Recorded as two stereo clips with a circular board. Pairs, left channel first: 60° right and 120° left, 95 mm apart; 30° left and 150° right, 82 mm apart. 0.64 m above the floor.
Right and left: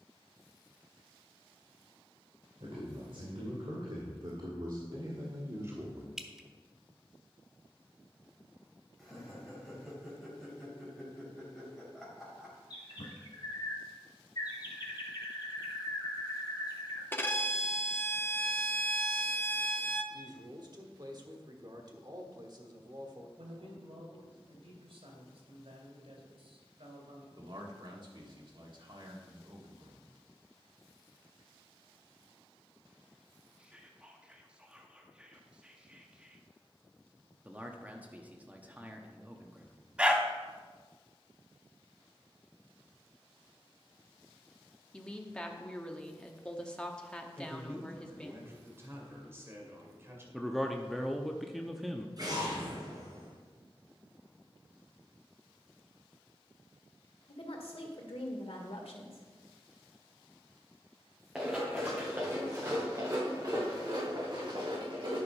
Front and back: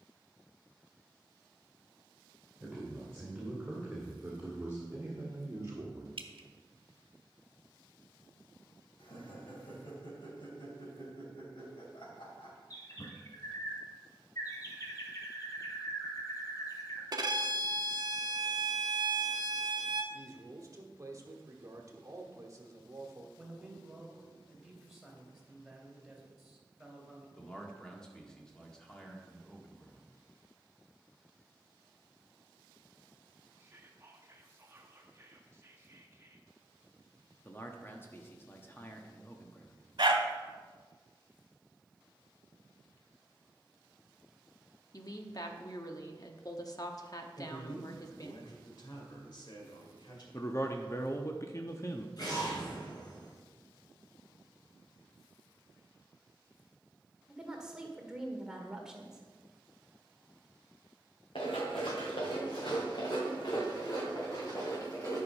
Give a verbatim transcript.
It did not seem to occur to him that there was anything unusual with it. These rules took place with regard to all places of lawful. When the wind blowed, the deep silence from down in the deserts fell upon the large brown species likes higher and open ground. The large brown species likes higher and open ground. He leaned back wearily and pulled a soft hat down over his band. The tavern said, but regarding Beryl, what became of him? I could not sleep for dreaming about eruptions.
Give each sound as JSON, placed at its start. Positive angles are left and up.
{"t": 2.6, "sound": "a man speaking", "azimuth_deg": 125, "distance_m": 3.0}
{"t": 6.2, "sound": "dripping", "azimuth_deg": -150, "distance_m": 0.8}
{"t": 9.0, "sound": "laughter", "azimuth_deg": 30, "distance_m": 3.5}
{"t": 12.7, "sound": "a bird", "azimuth_deg": -15, "distance_m": 1.4}
{"t": 17.1, "sound": "a violin", "azimuth_deg": -125, "distance_m": 0.8}
{"t": 20.1, "sound": "a man speaking", "azimuth_deg": 160, "distance_m": 1.2}
{"t": 23.4, "sound": "a man speaking", "azimuth_deg": 125, "distance_m": 2.5}
{"t": 27.4, "sound": "a man speaking", "azimuth_deg": 110, "distance_m": 1.6}
{"t": 33.6, "sound": "whispering", "azimuth_deg": -170, "distance_m": 0.9}
{"t": 37.5, "sound": "a man speaking", "azimuth_deg": 60, "distance_m": 0.9}
{"t": 40.0, "sound": "a dog barking", "azimuth_deg": -160, "distance_m": 0.9}
{"t": 44.9, "sound": "a woman speaking", "azimuth_deg": 20, "distance_m": 0.9}
{"t": 47.4, "sound": "a man speaking", "azimuth_deg": 55, "distance_m": 2.5}
{"t": 50.3, "sound": "a man speaking", "azimuth_deg": 35, "distance_m": 0.6}
{"t": 52.2, "sound": "an explosion", "azimuth_deg": 70, "distance_m": 3.0}
{"t": 57.3, "sound": "a woman speaking", "azimuth_deg": -70, "distance_m": 1.5}
{"t": 61.4, "sound": "running footsteps", "azimuth_deg": 40, "distance_m": 3.0}